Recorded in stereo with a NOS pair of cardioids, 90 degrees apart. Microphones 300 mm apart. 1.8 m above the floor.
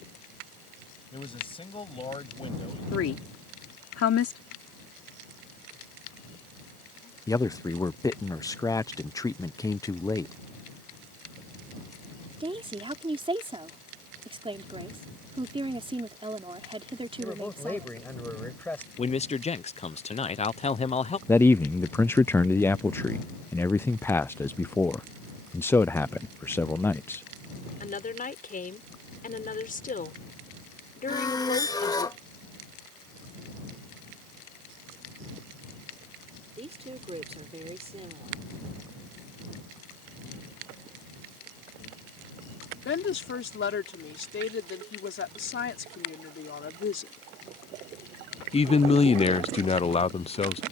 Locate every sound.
1.1 s a man speaking: 15° left
2.9 s a woman speaking: 55° left
7.3 s a man speaking: 10° left
12.4 s a woman speaking: 20° right
17.2 s a man speaking: 5° left
19.0 s a man speaking: 20° left
21.3 s a man speaking: 10° left
27.8 s a woman speaking: 25° left
31.1 s a squeak: 15° left
36.6 s a woman speaking: 20° right
42.9 s a woman speaking: 40° left
48.5 s a man speaking: 20° left